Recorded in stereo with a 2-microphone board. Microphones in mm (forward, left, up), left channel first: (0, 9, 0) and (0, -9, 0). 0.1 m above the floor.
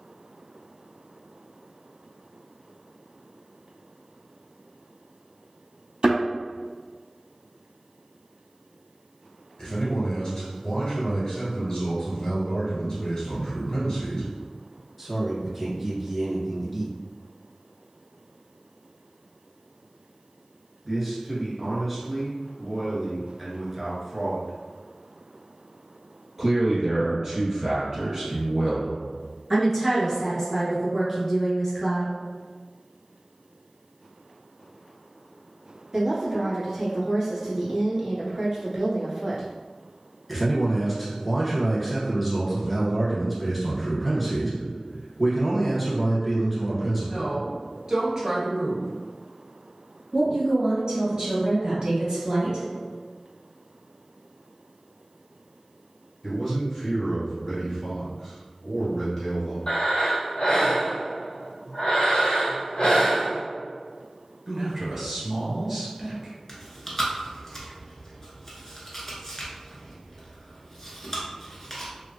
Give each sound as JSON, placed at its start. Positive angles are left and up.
{"t": 6.0, "sound": "a thud", "side_deg": -65, "distance_m": 1.4}
{"t": 9.6, "sound": "a man speaking", "side_deg": 40, "distance_m": 1.6}
{"t": 15.0, "sound": "a man speaking", "side_deg": 0, "distance_m": 1.1}
{"t": 20.9, "sound": "a man speaking", "side_deg": -5, "distance_m": 1.1}
{"t": 26.4, "sound": "a man speaking", "side_deg": -10, "distance_m": 1.7}
{"t": 29.5, "sound": "a woman speaking", "side_deg": -10, "distance_m": 1.6}
{"t": 35.9, "sound": "a woman speaking", "side_deg": -30, "distance_m": 1.3}
{"t": 40.3, "sound": "a man speaking", "side_deg": 0, "distance_m": 1.2}
{"t": 47.1, "sound": "a woman speaking", "side_deg": -30, "distance_m": 1.3}
{"t": 50.1, "sound": "a woman speaking", "side_deg": -40, "distance_m": 1.8}
{"t": 56.2, "sound": "a man speaking", "side_deg": 25, "distance_m": 1.8}
{"t": 59.7, "sound": "breathing", "side_deg": 70, "distance_m": 1.0}
{"t": 64.5, "sound": "a man speaking", "side_deg": -20, "distance_m": 1.6}
{"t": 66.5, "sound": "chewing", "side_deg": 20, "distance_m": 0.8}